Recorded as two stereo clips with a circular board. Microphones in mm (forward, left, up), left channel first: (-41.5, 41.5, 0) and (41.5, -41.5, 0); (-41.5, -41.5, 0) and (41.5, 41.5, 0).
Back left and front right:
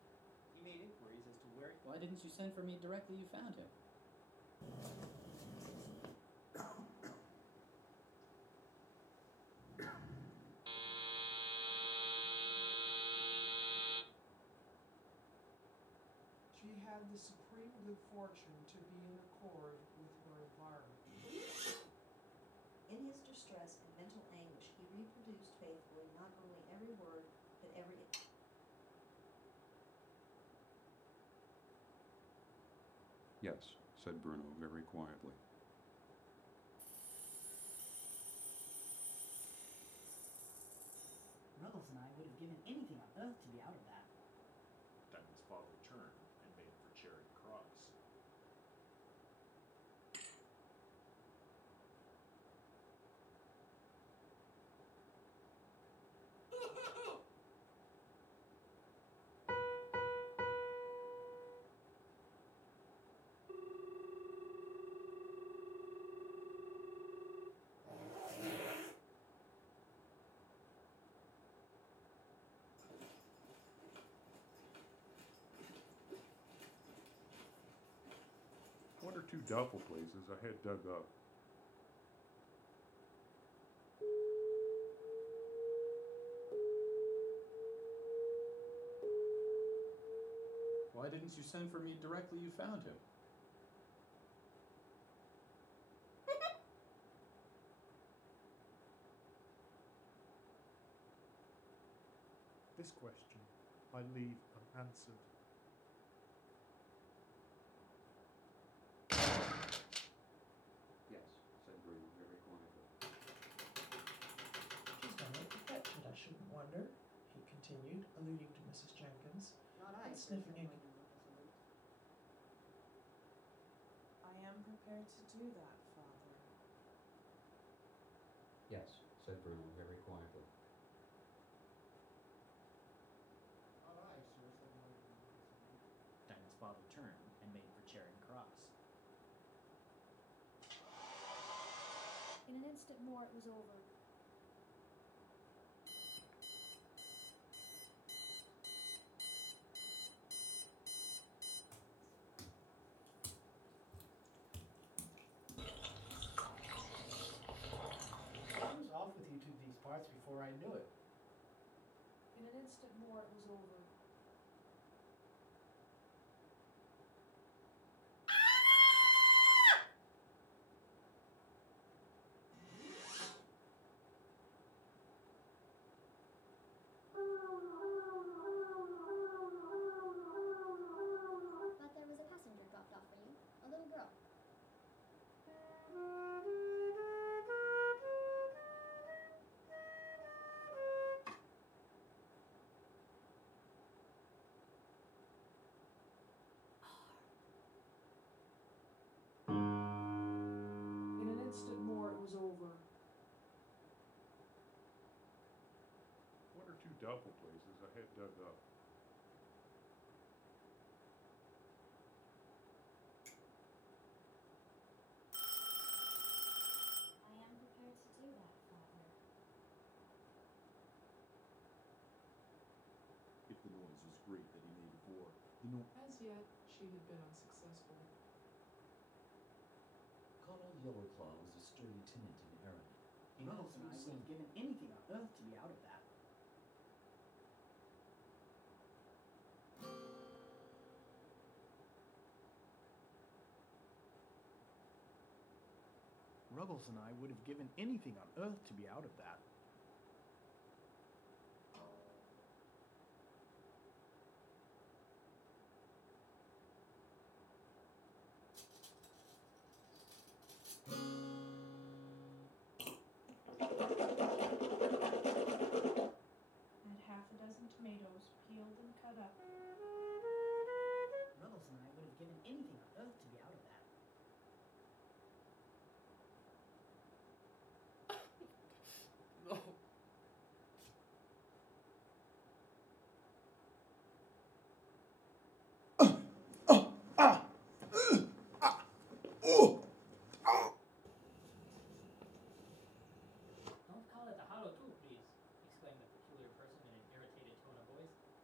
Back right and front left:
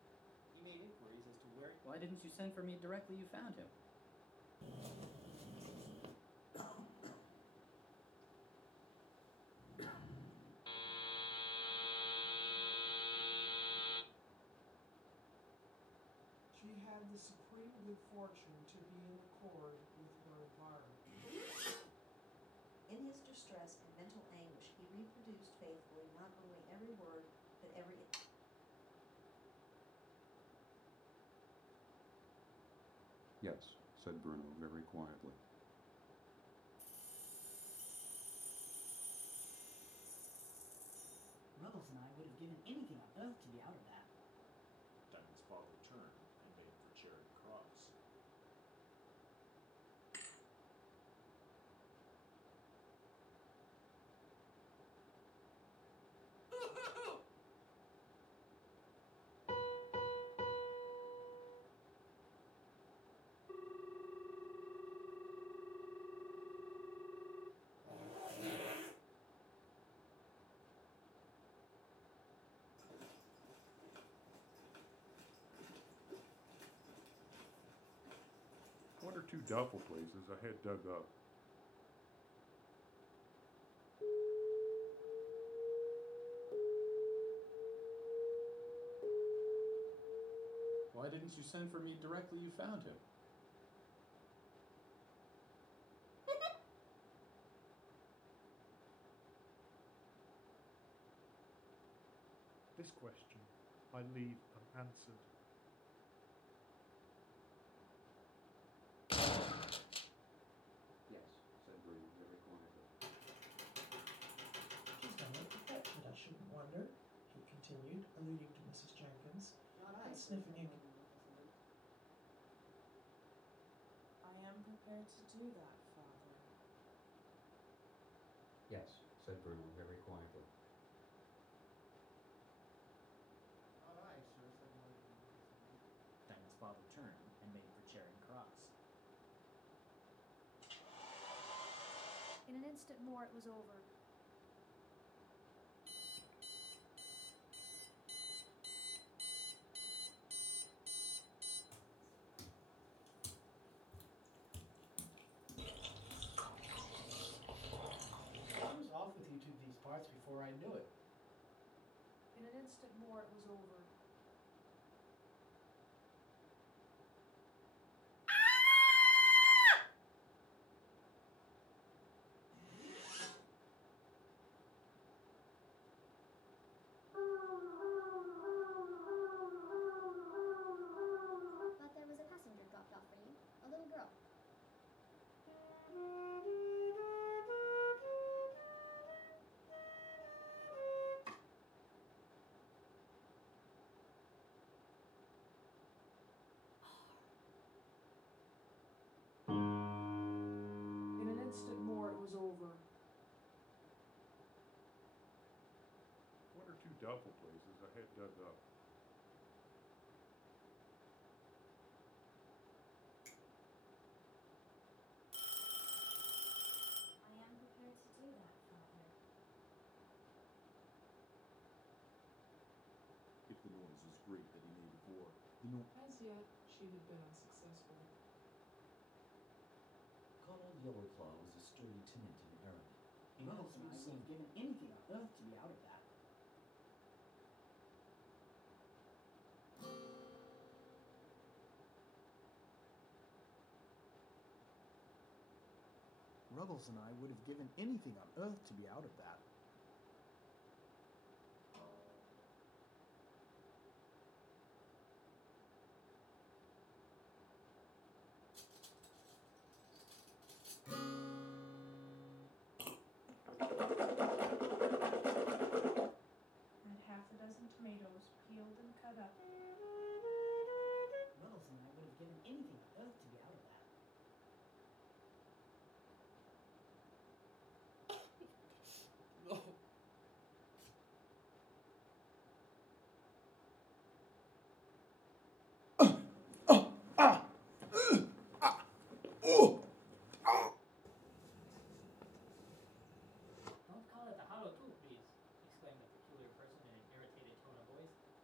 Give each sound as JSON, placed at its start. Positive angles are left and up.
{"t": 0.5, "sound": "a man speaking", "azimuth_deg": 85, "distance_m": 1.3}
{"t": 1.8, "sound": "a man speaking", "azimuth_deg": -65, "distance_m": 1.1}
{"t": 4.6, "sound": "a bird", "azimuth_deg": 70, "distance_m": 1.0}
{"t": 6.5, "sound": "a cough", "azimuth_deg": -165, "distance_m": 1.0}
{"t": 10.7, "sound": "a buzzer", "azimuth_deg": -90, "distance_m": 0.7}
{"t": 16.5, "sound": "a woman speaking", "azimuth_deg": 35, "distance_m": 3.0}
{"t": 21.1, "sound": "a zipper", "azimuth_deg": -55, "distance_m": 1.4}
{"t": 22.9, "sound": "a woman speaking", "azimuth_deg": 160, "distance_m": 3.0}
{"t": 28.1, "sound": "sawing", "azimuth_deg": 130, "distance_m": 0.8}
{"t": 33.4, "sound": "a man speaking", "azimuth_deg": 50, "distance_m": 0.6}
{"t": 36.8, "sound": "keys jangling", "azimuth_deg": -145, "distance_m": 1.5}
{"t": 41.6, "sound": "a man speaking", "azimuth_deg": 20, "distance_m": 4.5}
{"t": 45.1, "sound": "a man speaking", "azimuth_deg": 60, "distance_m": 1.3}
{"t": 50.1, "sound": "a thud", "azimuth_deg": -65, "distance_m": 1.1}
{"t": 56.5, "sound": "laughter", "azimuth_deg": 140, "distance_m": 2.5}
{"t": 59.5, "sound": "a piano", "azimuth_deg": -150, "distance_m": 1.1}
{"t": 63.5, "sound": "a ringtone", "azimuth_deg": -60, "distance_m": 0.7}
{"t": 67.8, "sound": "a zipper", "azimuth_deg": 15, "distance_m": 2.5}
{"t": 72.8, "sound": "a rattle", "azimuth_deg": -10, "distance_m": 3.0}
{"t": 79.0, "sound": "a man speaking", "azimuth_deg": 95, "distance_m": 0.6}
{"t": 84.0, "sound": "an alarm", "azimuth_deg": 180, "distance_m": 1.7}
{"t": 90.9, "sound": "a man speaking", "azimuth_deg": 85, "distance_m": 1.2}
{"t": 96.3, "sound": "a giggle", "azimuth_deg": 75, "distance_m": 1.1}
{"t": 102.8, "sound": "a man speaking", "azimuth_deg": 110, "distance_m": 0.7}
{"t": 109.1, "sound": "a gunshot", "azimuth_deg": -145, "distance_m": 0.6}
{"t": 111.1, "sound": "a man speaking", "azimuth_deg": 50, "distance_m": 1.7}
{"t": 113.0, "sound": "typing on a keyboard", "azimuth_deg": 45, "distance_m": 2.0}
{"t": 115.0, "sound": "a woman speaking", "azimuth_deg": 30, "distance_m": 3.0}
{"t": 119.8, "sound": "a man speaking", "azimuth_deg": 40, "distance_m": 1.9}
{"t": 124.2, "sound": "a woman speaking", "azimuth_deg": 10, "distance_m": 1.1}
{"t": 128.7, "sound": "a man speaking", "azimuth_deg": 170, "distance_m": 2.5}
{"t": 133.8, "sound": "a man speaking", "azimuth_deg": 150, "distance_m": 3.0}
{"t": 136.3, "sound": "a man speaking", "azimuth_deg": 30, "distance_m": 0.9}
{"t": 140.6, "sound": "a hair dryer", "azimuth_deg": -170, "distance_m": 2.0}
{"t": 142.5, "sound": "a woman speaking", "azimuth_deg": 135, "distance_m": 0.9}
{"t": 145.9, "sound": "an alarm clock", "azimuth_deg": 75, "distance_m": 0.8}
{"t": 151.7, "sound": "footsteps", "azimuth_deg": -160, "distance_m": 2.5}
{"t": 155.6, "sound": "chewing", "azimuth_deg": 55, "distance_m": 1.4}
{"t": 158.6, "sound": "a man speaking", "azimuth_deg": 20, "distance_m": 4.0}
{"t": 162.3, "sound": "a woman speaking", "azimuth_deg": 130, "distance_m": 2.0}
{"t": 168.3, "sound": "a scream", "azimuth_deg": 155, "distance_m": 1.0}
{"t": 172.5, "sound": "a zipper", "azimuth_deg": 20, "distance_m": 2.5}
{"t": 177.1, "sound": "an alarm", "azimuth_deg": -10, "distance_m": 3.5}
{"t": 181.8, "sound": "a woman speaking", "azimuth_deg": 175, "distance_m": 1.2}
{"t": 185.5, "sound": "a flute", "azimuth_deg": -115, "distance_m": 1.1}
{"t": 191.3, "sound": "chopping", "azimuth_deg": 5, "distance_m": 3.5}
{"t": 196.8, "sound": "whispering", "azimuth_deg": -145, "distance_m": 2.5}
{"t": 199.5, "sound": "a piano", "azimuth_deg": 35, "distance_m": 3.0}
{"t": 201.2, "sound": "a woman speaking", "azimuth_deg": 135, "distance_m": 1.7}
{"t": 206.5, "sound": "a man speaking", "azimuth_deg": -175, "distance_m": 0.9}
{"t": 213.2, "sound": "a finger snap", "azimuth_deg": -15, "distance_m": 3.0}
{"t": 215.3, "sound": "a phone ringing", "azimuth_deg": 20, "distance_m": 1.0}
{"t": 217.2, "sound": "a woman speaking", "azimuth_deg": 150, "distance_m": 3.0}
{"t": 223.5, "sound": "a man speaking", "azimuth_deg": -175, "distance_m": 0.7}
{"t": 225.9, "sound": "a woman speaking", "azimuth_deg": 50, "distance_m": 2.0}
{"t": 230.4, "sound": "a man speaking", "azimuth_deg": -175, "distance_m": 2.5}
{"t": 233.4, "sound": "a man speaking", "azimuth_deg": -130, "distance_m": 1.4}
{"t": 239.8, "sound": "a guitar", "azimuth_deg": -150, "distance_m": 1.1}
{"t": 246.5, "sound": "a man speaking", "azimuth_deg": -155, "distance_m": 0.6}
{"t": 251.7, "sound": "a snare drum", "azimuth_deg": 20, "distance_m": 3.5}
{"t": 258.5, "sound": "cutlery clinking", "azimuth_deg": 15, "distance_m": 4.0}
{"t": 260.9, "sound": "a guitar", "azimuth_deg": 125, "distance_m": 1.9}
{"t": 262.8, "sound": "a whoosh", "azimuth_deg": 120, "distance_m": 1.2}
{"t": 266.8, "sound": "a woman speaking", "azimuth_deg": 165, "distance_m": 3.0}
{"t": 269.4, "sound": "a flute", "azimuth_deg": -115, "distance_m": 0.9}
{"t": 271.4, "sound": "a man speaking", "azimuth_deg": 50, "distance_m": 2.5}
{"t": 278.1, "sound": "crying", "azimuth_deg": 60, "distance_m": 0.6}
{"t": 280.8, "sound": "tearing paper", "azimuth_deg": 0, "distance_m": 3.5}
{"t": 286.0, "sound": "a shout", "azimuth_deg": 0, "distance_m": 0.5}
{"t": 291.1, "sound": "a bird", "azimuth_deg": -70, "distance_m": 1.2}
{"t": 293.9, "sound": "a man speaking", "azimuth_deg": -5, "distance_m": 3.5}